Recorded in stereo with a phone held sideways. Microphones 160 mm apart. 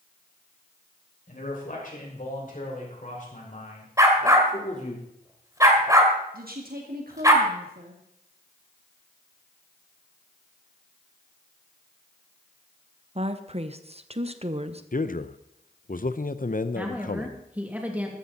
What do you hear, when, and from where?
1.3 s a man speaking: 60° left (ahead or behind), 6 m; by 5.0 s 50° left (ahead or behind), 4 m
4.0 s a dog barking: 20° right (ahead or behind), 2 m
6.3 s a woman speaking: 70° right (ahead or behind), 2.5 m
13.2 s a woman speaking: 40° right (ahead or behind), 1.1 m
14.9 s a man speaking: 60° left (ahead or behind), 0.7 m
16.8 s a woman speaking: 10° right (ahead or behind), 2.5 m